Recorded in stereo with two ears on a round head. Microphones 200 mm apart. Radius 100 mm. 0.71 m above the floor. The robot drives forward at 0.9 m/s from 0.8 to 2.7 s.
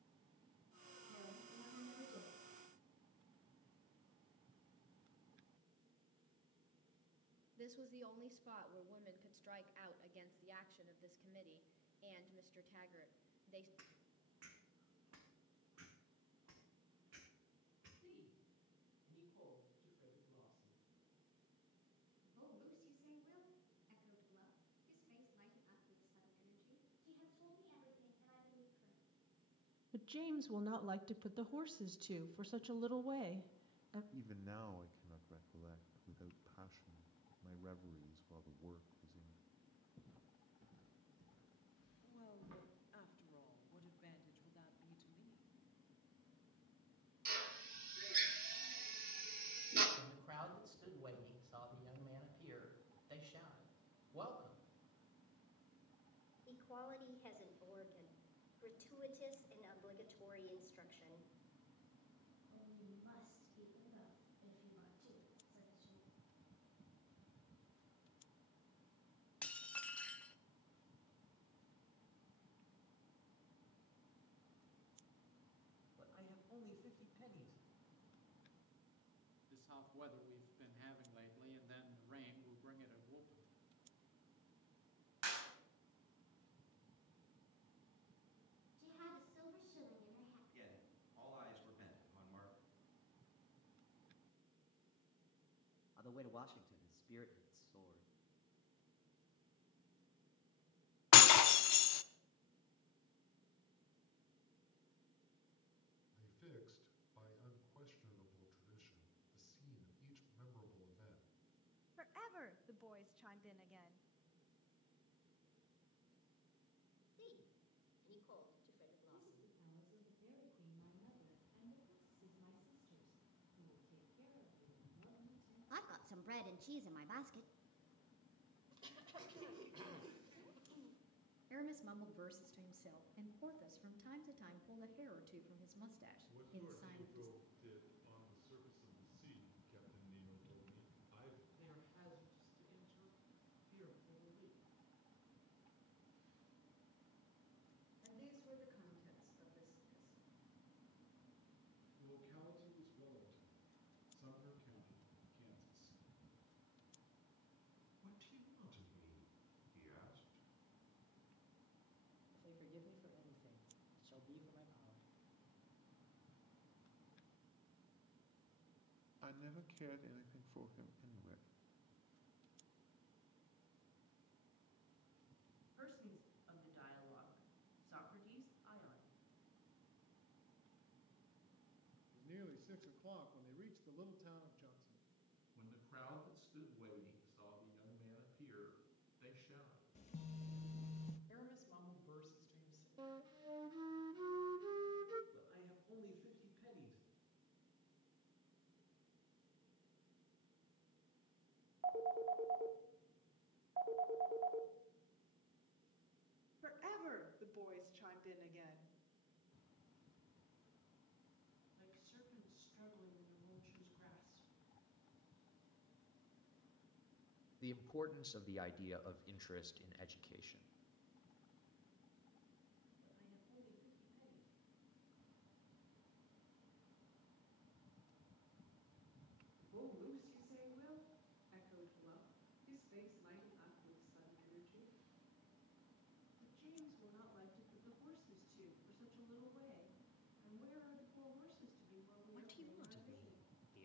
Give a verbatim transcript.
This was the only spot where women could strike out against the action of this committee and Mister Taggart. They... Lee, and he called to Frederick Lawson. Oh, most you say, Will, echoed Bluff, his face lighting up with subtle energy. She has told me everything, and I believe her. But James will not like to put the horses to for such a little way. Uh, Even now I cannot recollect without passion my reveries while the work was in. Well, after all, what advantage will that be to me? When the crowd that stood waiting saw the young man appear, they shouted, "Welcome!" Equality has an organ, gratuitous and obligatory instruction. And you must be enough if you want to, said she. But I have only fifty pennies. This hot weather we've been having lately, and then the rain will bring it a whooping. She had a silver shilling in her hat. Again, all eyes were bent upon Margaret. On the way to Washington, his spirit had soared. They fixed, by unquestionable tradition, the scene of each memorable event. Forever, the boys chimed in again. Lee, and he called to Frederick Lawson. This is the palace of the Fairy Queen, my mother, and the princesses, my sisters, who will take care of you and love you too. I've got some bread and cheese in my basket. Aramis mumbled verses to himself, and Porthos from time to time pulled a hair or two from his mustache. What Ursula did on the surface of the sea, Captain Nemo told me. I've... They are hazardous to enter. Fearful to leave. And these were the contents of this epistle. The locality was Wellington, Sumner County, Kansas. What do you want of me? He asked. If they forgive me for anything, it shall be for my power. I never cared anything for him anyway. Persons of the dialogue: Socrates, Ion. It was nearly six o'clock when they reached the little town of Johnson. When the crowd that stood waiting saw the young man appear, they shouted. Aramis mumbled verses to himself. But I have only fifty pennies. Forever, the boys chimed in again. Like serpents struggling in the vulture's grasp. The importance of the idea of interest in education. But I have only fifty pennies. Oh, loose, you say, Will? Echoed Bluff, his face lighting up with sudden energy. But James will not like to put the horses to for such a little way. And where are the poor horses to be while we What do you want of me?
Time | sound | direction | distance
1.1 | a woman speaking | 75° right (ahead or behind) | 6.5 m
7.6 | a woman speaking | 35° right (ahead or behind) | 1.0 m
13.8 | footsteps | 75° right (ahead or behind) | 2.5 m
18.0 | a woman speaking | 65° right (ahead or behind) | 5.5 m
22.2 | a woman speaking | 40° right (ahead or behind) | 6 m
27.0 | a woman speaking | 50° right (ahead or behind) | 4 m
29.9 | a woman speaking | 20° right (ahead or behind) | 0.8 m
34.1 | a man speaking | 15° right (ahead or behind) | 0.5 m
40.0 | footsteps | 5° left (ahead or behind) | 1.3 m
42.0 | a woman speaking | 45° left (ahead or behind) | 1.7 m
47.2 | a drill | 40° right (ahead or behind) | 2.5 m
50.0 | a man speaking | 20° right (ahead or behind) | 4 m
56.5 | a woman speaking | 10° left (ahead or behind) | 2.5 m
62.5 | a woman speaking | 60° right (ahead or behind) | 4.5 m
69.4 | dishes clattering | 5° left (ahead or behind) | 0.6 m
76.0 | a man speaking | 15° right (ahead or behind) | 3.5 m
79.5 | a man speaking | 60° right (ahead or behind) | 1.8 m
85.2 | a clap | 80° right | 5 m
88.8 | a woman speaking | 55° right (ahead or behind) | 5.5 m
90.5 | a man speaking | 35° right (ahead or behind) | 5.5 m
96.0 | a man speaking | 20° left (ahead or behind) | 0.9 m
101.1 | breaking glass | 85° left | 0.6 m
106.1 | a man speaking | centre (ahead or behind) | 4.5 m
112.0 | a woman speaking | 5° right (ahead or behind) | 0.7 m
117.2 | a woman speaking | 50° left (ahead or behind) | 3 m
119.1 | a woman speaking | 60° right (ahead or behind) | 2.5 m
125.7 | a woman speaking | 45° right (ahead or behind) | 0.8 m
128.7 | throat clearing | 20° right (ahead or behind) | 1.3 m
131.5 | a woman speaking | 40° right (ahead or behind) | 1.5 m
136.3 | a man speaking | 45° right (ahead or behind) | 2.5 m
141.6 | a man speaking | 60° right (ahead or behind) | 7 m
148.0 | a woman speaking | 20° right (ahead or behind) | 7.5 m
152.0 | a man speaking | 50° right (ahead or behind) | 7.5 m
158.0 | a man speaking | 50° right (ahead or behind) | 6 m
162.3 | a man speaking | 20° right (ahead or behind) | 1.8 m
169.2 | a man speaking | 30° right (ahead or behind) | 1.0 m
175.8 | a man speaking | 80° right | 4 m
182.1 | a man speaking | 40° right (ahead or behind) | 1.0 m
185.6 | a man speaking | 50° right (ahead or behind) | 6.5 m
189.9 | a phone buzzing | 30° left (ahead or behind) | 0.7 m
191.3 | a woman speaking | 40° left (ahead or behind) | 3 m
193.0 | a flute | 20° right (ahead or behind) | 0.8 m
195.3 | a man speaking | 55° right (ahead or behind) | 9 m
201.8 | a phone ringing | 35° right (ahead or behind) | 1.0 m
206.6 | a woman speaking | 35° right (ahead or behind) | 1.8 m
211.8 | a woman speaking | 70° right (ahead or behind) | 6 m
217.6 | a man speaking | 20° left (ahead or behind) | 0.8 m
223.0 | a man speaking | 35° right (ahead or behind) | 7 m
229.6 | a woman speaking | 70° right (ahead or behind) | 2.5 m
236.4 | a woman speaking | 65° right (ahead or behind) | 9 m
242.3 | a man speaking | 40° left (ahead or behind) | 1.4 m